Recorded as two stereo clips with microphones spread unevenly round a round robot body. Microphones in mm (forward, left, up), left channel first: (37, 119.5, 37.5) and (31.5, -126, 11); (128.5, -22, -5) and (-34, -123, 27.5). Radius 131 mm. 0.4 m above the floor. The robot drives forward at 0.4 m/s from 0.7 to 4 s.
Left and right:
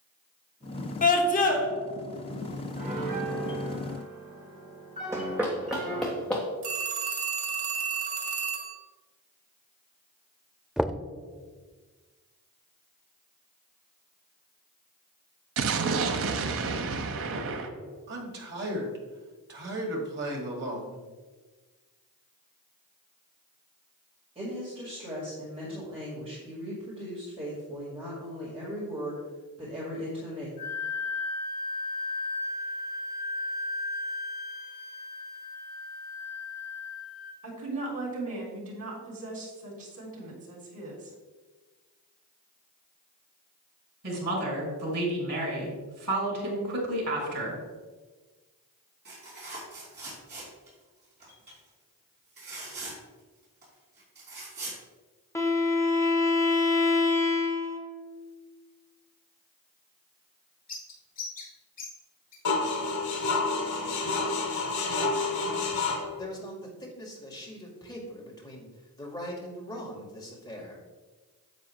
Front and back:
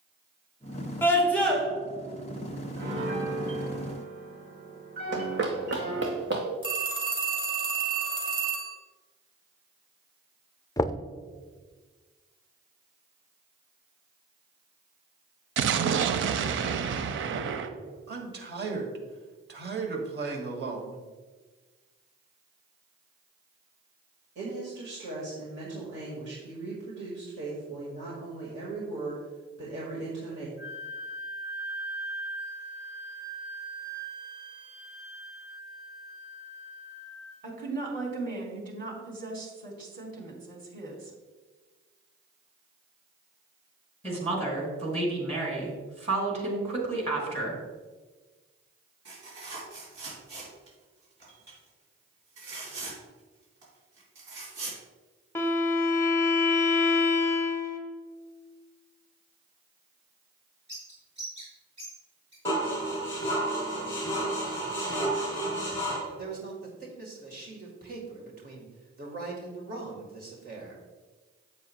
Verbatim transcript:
Mertcan! I'm tired, tired of playing alone. In his distress and mental anguish, he reproduced faithfully not only every word, but every intonation. I could not like a man who did not possess such sentiments as his. His mother, the Lady Mary, followed him quickly after. There was not the thickness of a sheet of paper between the right and the wrong of this affair.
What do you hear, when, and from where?
1.0 s a scream: 75° left, 1.3 m; by 1.7 s 100° left, 1.3 m
2.8 s a piano: 140° right, 2.5 m; by 6.1 s 145° right, 3 m
5.1 s running footsteps: 170° right, 1.1 m; by 6.4 s 175° left, 2 m
6.6 s a phone ringing: 85° right, 1.8 m
10.8 s knocking: 15° right, 0.6 m
15.6 s an explosion: 130° right, 0.6 m
18.1 s a man speaking: 125° right, 1.9 m
24.4 s a woman speaking: 150° right, 2 m
30.6 s a flute: 100° left, 2 m
37.4 s a woman speaking: 110° right, 3.5 m
44.0 s a woman speaking: 95° right, 3.5 m
49.0 s tearing paper: 140° right, 4 m
55.4 s a violin: 10° left, 0.8 m
60.7 s a bird: 145° left, 2.5 m
62.5 s dishes clattering: 110° left, 1.7 m
66.2 s a man speaking: 165° left, 1.9 m